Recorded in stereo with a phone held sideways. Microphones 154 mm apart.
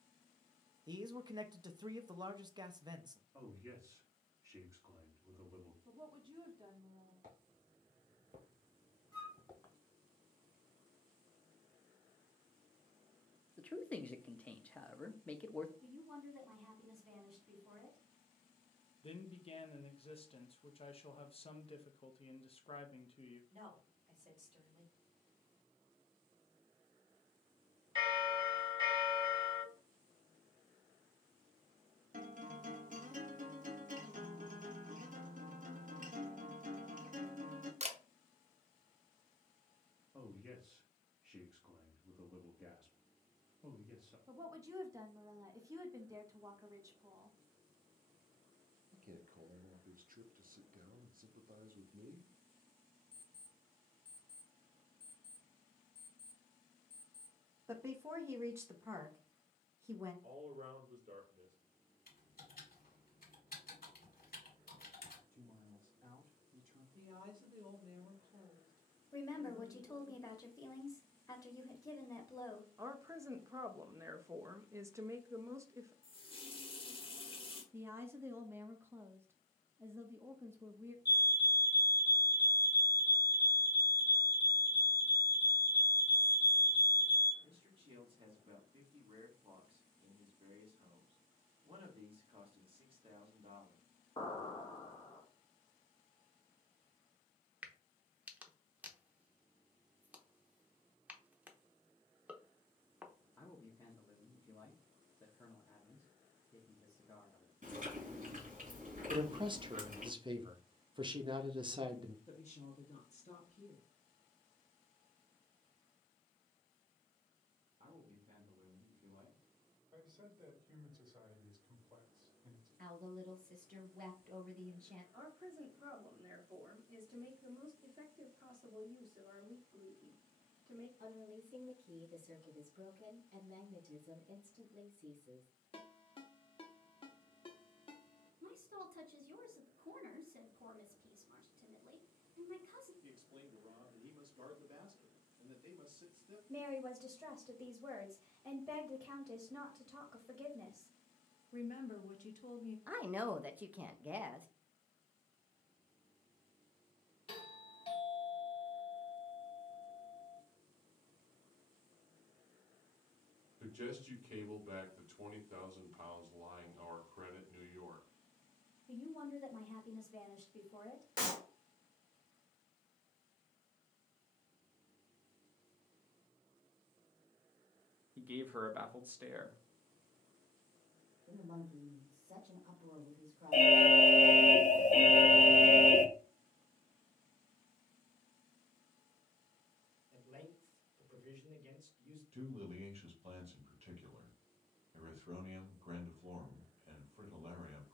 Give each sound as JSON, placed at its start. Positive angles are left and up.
{"t": 0.9, "sound": "a man speaking", "side_deg": -30, "distance_m": 0.5}
{"t": 3.3, "sound": "a man speaking", "side_deg": -20, "distance_m": 1.5}
{"t": 5.8, "sound": "a woman speaking", "side_deg": -30, "distance_m": 1.1}
{"t": 7.2, "sound": "footsteps", "side_deg": -60, "distance_m": 2.0}
{"t": 9.1, "sound": "a flute", "side_deg": 25, "distance_m": 1.2}
{"t": 13.6, "sound": "a man speaking", "side_deg": 10, "distance_m": 0.6}
{"t": 15.8, "sound": "a woman speaking", "side_deg": -10, "distance_m": 2.0}
{"t": 19.0, "sound": "a man speaking", "side_deg": 40, "distance_m": 0.7}
{"t": 23.5, "sound": "a woman speaking", "side_deg": -50, "distance_m": 3.0}
{"t": 27.9, "sound": "a bell", "side_deg": -35, "distance_m": 1.6}
{"t": 32.1, "sound": "a guitar", "side_deg": -60, "distance_m": 0.9}
{"t": 37.8, "sound": "a camera shutter", "side_deg": -45, "distance_m": 0.7}
{"t": 40.1, "sound": "a man speaking", "side_deg": -5, "distance_m": 0.9}
{"t": 44.3, "sound": "a woman speaking", "side_deg": -20, "distance_m": 0.9}
{"t": 48.9, "sound": "a man speaking", "side_deg": -65, "distance_m": 0.8}
{"t": 53.1, "sound": "an alarm clock", "side_deg": -70, "distance_m": 1.5}
{"t": 57.7, "sound": "a woman speaking", "side_deg": -15, "distance_m": 0.9}
{"t": 60.2, "sound": "a man speaking", "side_deg": -55, "distance_m": 1.0}
{"t": 62.1, "sound": "typing on a keyboard", "side_deg": 80, "distance_m": 1.8}
{"t": 65.3, "sound": "a man speaking", "side_deg": -65, "distance_m": 2.5}
{"t": 66.9, "sound": "a woman speaking", "side_deg": -30, "distance_m": 2.5}
{"t": 69.1, "sound": "a woman speaking", "side_deg": 25, "distance_m": 1.3}
{"t": 72.8, "sound": "a woman speaking", "side_deg": -20, "distance_m": 0.6}
{"t": 76.0, "sound": "a running tap", "side_deg": 35, "distance_m": 1.1}
{"t": 77.7, "sound": "a woman speaking", "side_deg": -15, "distance_m": 0.6}
{"t": 81.0, "sound": "a fire alarm", "side_deg": 25, "distance_m": 1.4}
{"t": 87.4, "sound": "a man speaking", "side_deg": -35, "distance_m": 1.6}
{"t": 94.2, "sound": "an explosion", "side_deg": 30, "distance_m": 1.3}
{"t": 97.6, "sound": "a crack", "side_deg": -10, "distance_m": 0.7}
{"t": 103.4, "sound": "a man speaking", "side_deg": 20, "distance_m": 1.0}
{"t": 107.6, "sound": "chewing", "side_deg": -60, "distance_m": 3.0}
{"t": 109.1, "sound": "a man speaking", "side_deg": -30, "distance_m": 0.6}
{"t": 112.3, "sound": "a woman speaking", "side_deg": 45, "distance_m": 1.3}
{"t": 117.8, "sound": "a man speaking", "side_deg": -50, "distance_m": 1.4}
{"t": 119.9, "sound": "a man speaking", "side_deg": -30, "distance_m": 2.5}
{"t": 122.8, "sound": "a woman speaking", "side_deg": -65, "distance_m": 2.5}
{"t": 125.1, "sound": "a woman speaking", "side_deg": -30, "distance_m": 2.0}
{"t": 131.0, "sound": "a woman speaking", "side_deg": -60, "distance_m": 2.5}
{"t": 135.7, "sound": "a ringtone", "side_deg": 35, "distance_m": 0.8}
{"t": 138.4, "sound": "a woman speaking", "side_deg": -70, "distance_m": 1.7}
{"t": 143.0, "sound": "a man speaking", "side_deg": -35, "distance_m": 1.3}
{"t": 146.5, "sound": "a woman speaking", "side_deg": -5, "distance_m": 1.1}
{"t": 151.5, "sound": "a woman speaking", "side_deg": 55, "distance_m": 0.8}
{"t": 152.9, "sound": "a woman speaking", "side_deg": -10, "distance_m": 0.5}
{"t": 157.3, "sound": "a doorbell", "side_deg": 35, "distance_m": 1.2}
{"t": 163.6, "sound": "a man speaking", "side_deg": -55, "distance_m": 1.9}
{"t": 168.9, "sound": "a woman speaking", "side_deg": 50, "distance_m": 1.5}
{"t": 171.2, "sound": "a clap", "side_deg": -30, "distance_m": 2.5}
{"t": 178.2, "sound": "a man speaking", "side_deg": -10, "distance_m": 0.6}
{"t": 181.3, "sound": "a woman speaking", "side_deg": -50, "distance_m": 2.5}
{"t": 183.5, "sound": "an alarm", "side_deg": 50, "distance_m": 0.6}
{"t": 190.1, "sound": "a man speaking", "side_deg": -60, "distance_m": 3.0}
{"t": 192.3, "sound": "a man speaking", "side_deg": -45, "distance_m": 1.2}